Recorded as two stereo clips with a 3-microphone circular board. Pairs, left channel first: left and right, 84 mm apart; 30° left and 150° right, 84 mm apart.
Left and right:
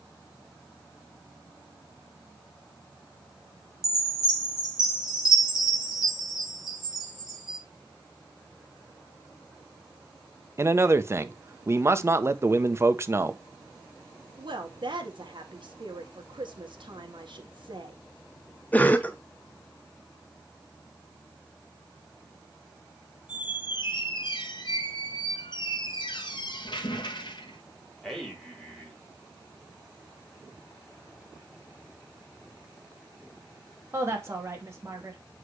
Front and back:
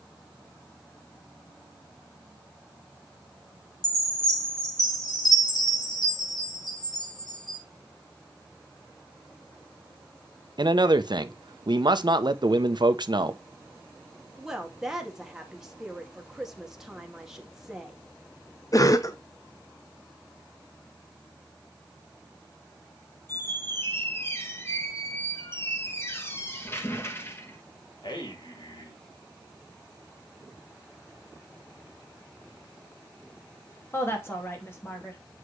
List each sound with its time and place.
3.8 s a chime: 5° right, 4.5 m
10.6 s a man speaking: 145° right, 0.8 m
14.4 s a woman speaking: 65° right, 1.9 m
18.7 s a cough: 30° left, 0.6 m
23.3 s a squeak: 90° left, 1.3 m
28.0 s a man speaking: 5° left, 4 m
33.9 s a woman speaking: 30° right, 2.5 m